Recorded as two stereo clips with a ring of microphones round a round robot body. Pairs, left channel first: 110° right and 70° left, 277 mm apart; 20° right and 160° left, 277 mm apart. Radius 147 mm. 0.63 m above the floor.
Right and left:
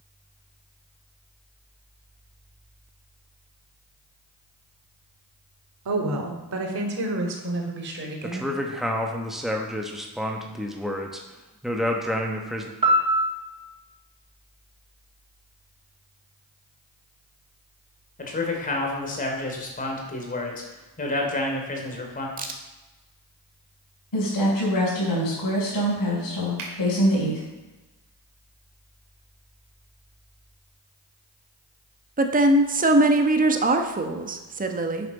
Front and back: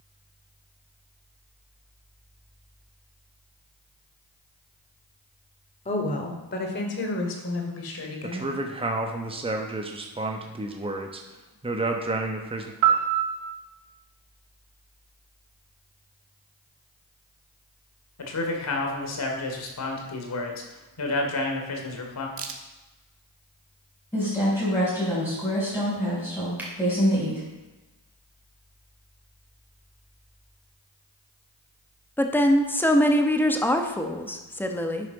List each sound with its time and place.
5.8 s a woman speaking: 45° left, 1.7 m; by 8.6 s 10° left, 3 m
8.2 s a man speaking: 155° left, 1.0 m
12.8 s a piano: 140° left, 1.6 m
18.2 s a man speaking: 50° right, 2.5 m
22.4 s a crack: 125° left, 1.2 m
24.1 s a woman speaking: 100° right, 4.5 m
26.6 s a finger snap: 75° left, 2.5 m
32.2 s a woman speaking: 55° left, 1.0 m